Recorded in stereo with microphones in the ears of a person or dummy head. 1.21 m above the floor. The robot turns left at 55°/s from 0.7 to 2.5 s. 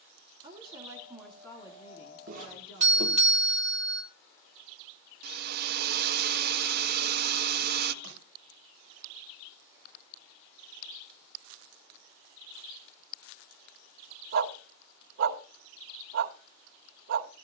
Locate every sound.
0.4 s a woman speaking: 155° right, 2.5 m; by 3.0 s 105° left, 2.5 m
2.3 s a doorbell: 45° right (ahead or behind), 1.3 m; by 4.0 s 35° right (ahead or behind), 1.3 m
5.2 s a hair dryer: 60° right (ahead or behind), 1.3 m
8.0 s a snare drum: 75° right (ahead or behind), 2 m
14.3 s a dog barking: 70° right (ahead or behind), 1.8 m